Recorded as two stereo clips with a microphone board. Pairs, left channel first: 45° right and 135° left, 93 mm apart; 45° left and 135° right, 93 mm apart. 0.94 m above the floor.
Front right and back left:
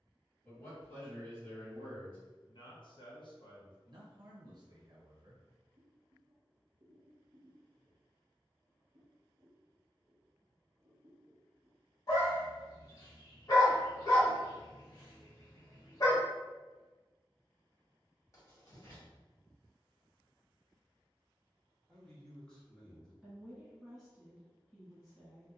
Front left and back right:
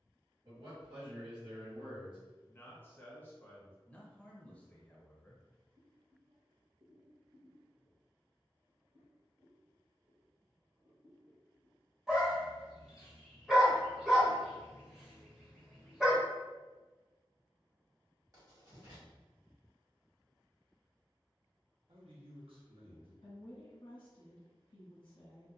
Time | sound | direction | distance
0.5 | a man speaking | 110° right | 1.7 m
2.5 | a man speaking | 25° right | 0.8 m
3.9 | a man speaking | 120° left | 0.5 m
5.8 | boiling | 170° left | 0.9 m
12.1 | a dog barking | 50° right | 0.8 m
18.3 | writing | 95° right | 1.4 m
21.9 | a man speaking | 125° right | 1.0 m
23.2 | a woman speaking | 50° left | 1.3 m